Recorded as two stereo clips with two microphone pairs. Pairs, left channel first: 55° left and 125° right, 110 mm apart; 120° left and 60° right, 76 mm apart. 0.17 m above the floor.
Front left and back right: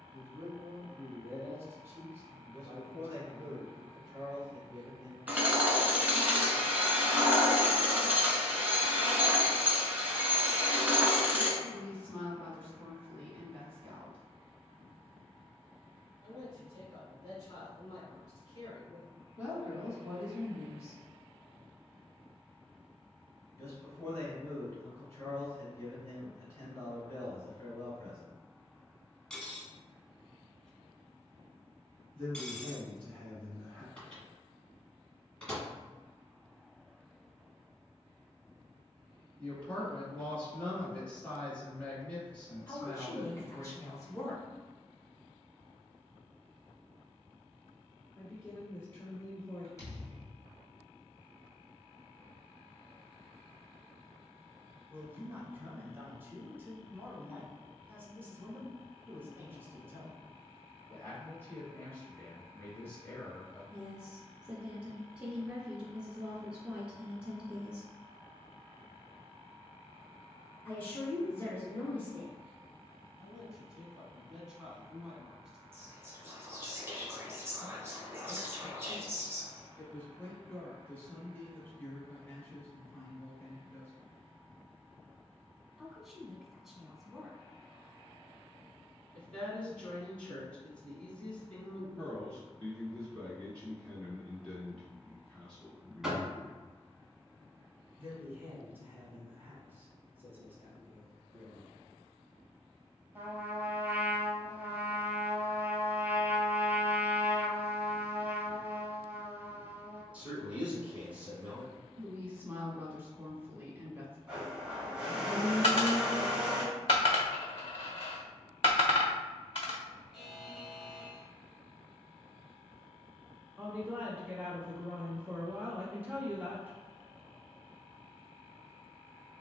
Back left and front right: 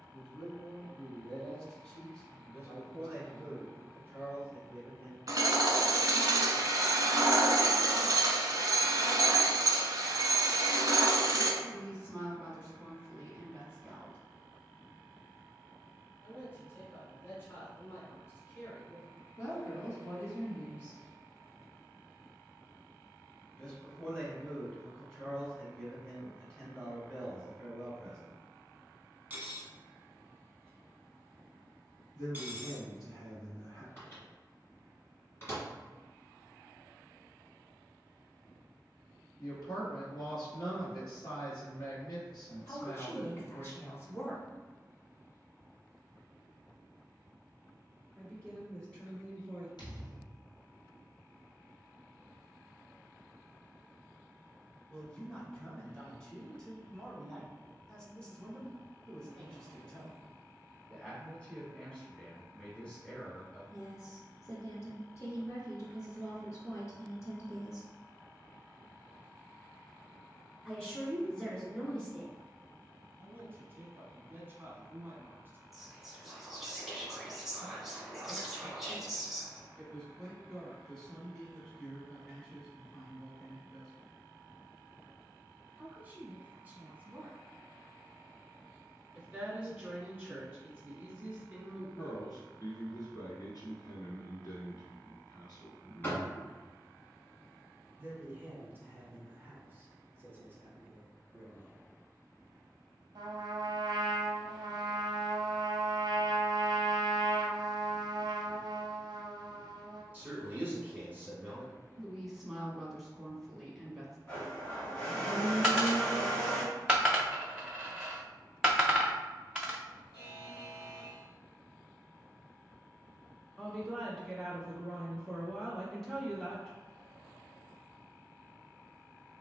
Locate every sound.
0.1 s a man speaking: 175° right, 1.5 m
2.5 s a man speaking: 90° right, 1.5 m
5.3 s hammering: 55° right, 0.7 m
11.6 s a woman speaking: 110° left, 1.5 m
16.2 s a man speaking: 80° left, 1.3 m
19.4 s a woman speaking: 155° left, 1.3 m
23.6 s a man speaking: 50° left, 1.7 m
29.3 s cutlery clinking: 20° right, 0.8 m
32.1 s a man speaking: 135° left, 1.8 m
34.0 s a microwave: 130° left, 1.6 m
39.4 s a woman speaking: 130° left, 2.0 m
42.7 s a woman speaking: 90° left, 1.4 m
48.2 s a woman speaking: 55° left, 1.2 m
49.8 s a thud: 120° left, 1.8 m
54.9 s a man speaking: 170° right, 1.2 m
60.9 s a man speaking: 70° left, 1.4 m
63.7 s a woman speaking: 160° left, 1.9 m
70.7 s a woman speaking: 55° left, 1.5 m
73.2 s a man speaking: 50° right, 1.1 m
75.7 s whispering: 145° right, 1.3 m
79.8 s a man speaking: 50° left, 1.3 m
85.8 s a woman speaking: 40° right, 1.0 m
89.1 s a woman speaking: straight ahead, 1.5 m
92.0 s a man speaking: 135° left, 1.9 m
96.0 s knocking: 155° left, 0.9 m
98.0 s a man speaking: 75° right, 1.2 m
103.2 s a trumpet: 55° right, 0.6 m
110.1 s a man speaking: 75° right, 1.7 m
112.0 s a woman speaking: 145° right, 1.1 m
114.3 s a blender: 165° left, 1.5 m
115.6 s a dropped coin: 20° left, 0.7 m
120.1 s a buzzer: 155° left, 1.8 m
123.6 s a woman speaking: 165° right, 1.0 m